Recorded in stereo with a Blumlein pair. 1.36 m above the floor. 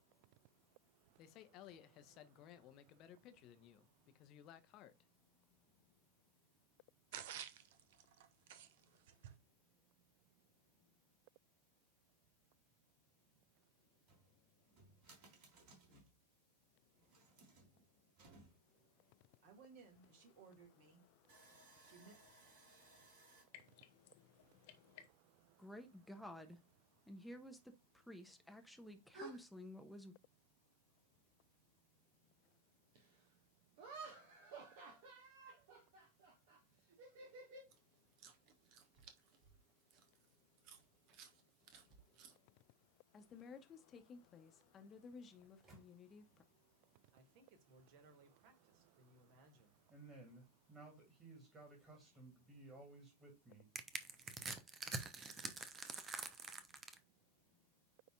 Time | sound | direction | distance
1.2 | a man speaking | 35° left | 1.0 m
7.1 | a splash | 55° right | 0.7 m
14.1 | a cupboard door | 45° right | 3.5 m
19.4 | a woman speaking | 50° right | 2.5 m
21.3 | sawing | 55° right | 5 m
23.5 | dripping | 50° left | 0.9 m
25.6 | a woman speaking | straight ahead | 1.0 m
29.1 | a gasp | 45° right | 4 m
33.0 | laughter | 50° right | 1.6 m
37.7 | chewing | 40° right | 1.3 m
43.1 | a woman speaking | 25° left | 1.3 m
45.4 | a microwave | 30° right | 3 m
47.1 | a man speaking | 45° right | 1.8 m
49.9 | a man speaking | 20° right | 2.5 m
53.8 | crushing | 20° right | 0.8 m